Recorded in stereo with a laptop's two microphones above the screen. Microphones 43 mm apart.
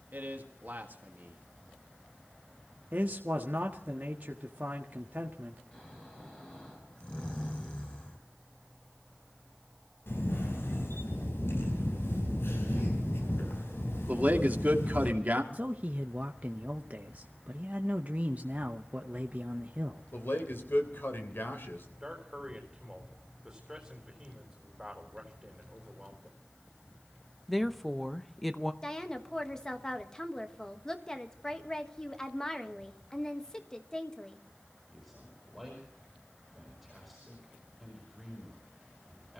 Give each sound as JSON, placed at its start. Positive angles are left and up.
{"t": 0.1, "sound": "a man speaking", "side_deg": -50, "distance_m": 1.7}
{"t": 2.9, "sound": "a man speaking", "side_deg": -45, "distance_m": 1.4}
{"t": 5.7, "sound": "snoring", "side_deg": 25, "distance_m": 5.0}
{"t": 10.1, "sound": "a camera shutter", "side_deg": 70, "distance_m": 4.5}
{"t": 14.1, "sound": "a man speaking", "side_deg": -40, "distance_m": 2.5}
{"t": 15.5, "sound": "a man speaking", "side_deg": -40, "distance_m": 0.9}
{"t": 20.1, "sound": "a man speaking", "side_deg": 60, "distance_m": 3.5}
{"t": 22.0, "sound": "a man speaking", "side_deg": -10, "distance_m": 3.5}
{"t": 27.5, "sound": "a woman speaking", "side_deg": 0, "distance_m": 0.7}
{"t": 28.8, "sound": "a woman speaking", "side_deg": 15, "distance_m": 1.3}
{"t": 34.9, "sound": "a man speaking", "side_deg": 0, "distance_m": 5.0}